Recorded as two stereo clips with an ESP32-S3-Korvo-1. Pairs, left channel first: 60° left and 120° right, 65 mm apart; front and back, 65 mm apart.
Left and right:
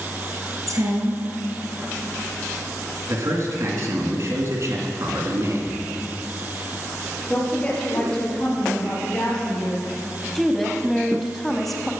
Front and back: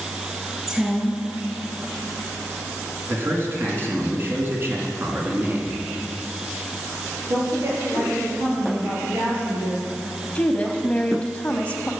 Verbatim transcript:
ten. The first check symbol shows a check already made. Don't forget to write to Thomas about the afternoon. Judith married Thomas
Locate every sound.
0.7 s a woman speaking: 105° right, 3 m
3.1 s a man speaking: 135° right, 2.5 m
7.3 s a woman speaking: 135° left, 4 m
10.3 s a woman speaking: 15° right, 1.0 m